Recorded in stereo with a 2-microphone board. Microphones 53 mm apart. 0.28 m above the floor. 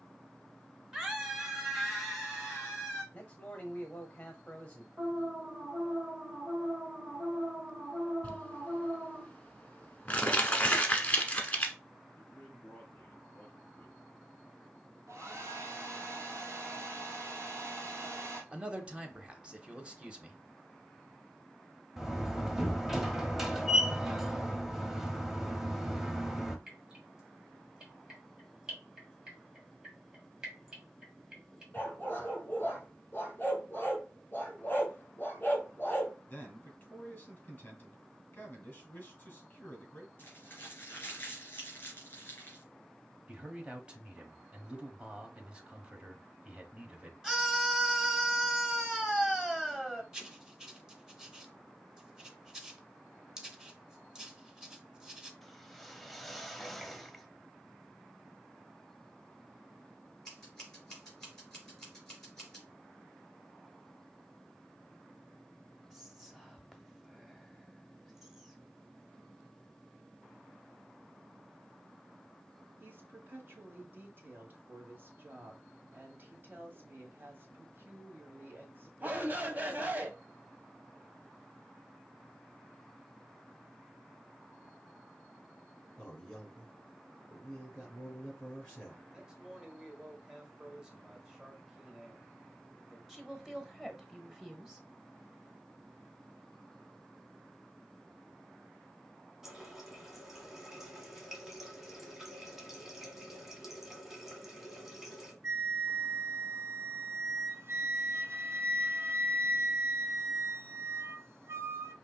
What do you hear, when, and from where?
0.9 s a scream: 15° right (ahead or behind), 1.1 m; by 3.0 s centre (ahead or behind), 2.5 m
3.1 s a man speaking: 25° left (ahead or behind), 1.1 m
5.0 s an alarm: 35° right (ahead or behind), 1.8 m
8.2 s crumpling: 25° left (ahead or behind), 1.0 m
12.2 s a man speaking: 20° left (ahead or behind), 3.5 m
15.1 s a hair dryer: 70° right (ahead or behind), 1.6 m
18.5 s a man speaking: 20° right (ahead or behind), 1.0 m
22.0 s a door slam: 5° right (ahead or behind), 0.9 m
26.7 s dripping: 10° right (ahead or behind), 3 m
31.7 s a dog barking: 40° left (ahead or behind), 2.5 m
36.3 s a man speaking: 30° left (ahead or behind), 2.5 m
40.2 s crumpling: 35° left (ahead or behind), 3 m
43.3 s a man speaking: 20° right (ahead or behind), 1.1 m
47.2 s a scream: 15° right (ahead or behind), 1.5 m
50.1 s writing: 10° right (ahead or behind), 0.9 m
55.4 s a whoosh: 5° left (ahead or behind), 0.7 m
60.2 s scissors: 10° left (ahead or behind), 2.5 m
65.9 s whispering: 5° right (ahead or behind), 1.1 m
72.8 s a woman speaking: 45° right (ahead or behind), 1.5 m
79.0 s a shout: 35° right (ahead or behind), 1.3 m
86.0 s a man speaking: 15° left (ahead or behind), 3 m
89.1 s a man speaking: 15° right (ahead or behind), 1.5 m
93.1 s a woman speaking: 5° right (ahead or behind), 1.1 m
99.4 s a running tap: 5° right (ahead or behind), 1.5 m
105.4 s a flute: 60° right (ahead or behind), 0.5 m